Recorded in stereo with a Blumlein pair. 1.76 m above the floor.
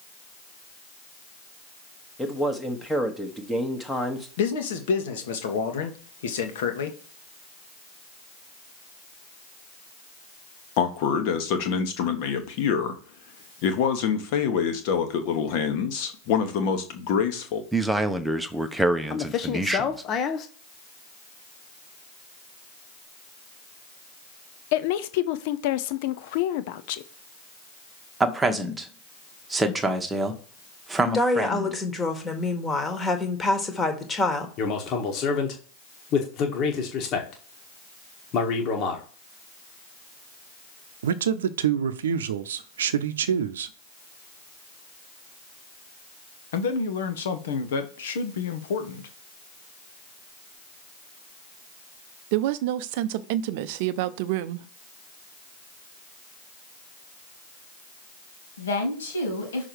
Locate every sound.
2.2 s a man speaking: 5° left, 1.3 m
4.4 s a man speaking: 55° left, 1.5 m
10.8 s a man speaking: 45° left, 1.5 m
17.7 s a man speaking: 5° right, 0.9 m
19.1 s a man speaking: 30° left, 0.9 m
24.7 s a woman speaking: 50° left, 0.7 m
28.2 s a man speaking: 10° right, 1.3 m
31.1 s a woman speaking: 15° left, 1.7 m
34.6 s a man speaking: 35° left, 1.7 m
41.0 s a man speaking: 60° right, 0.8 m
46.5 s a man speaking: 60° left, 1.1 m
52.3 s a woman speaking: 50° right, 0.6 m
58.6 s a woman speaking: 65° left, 3 m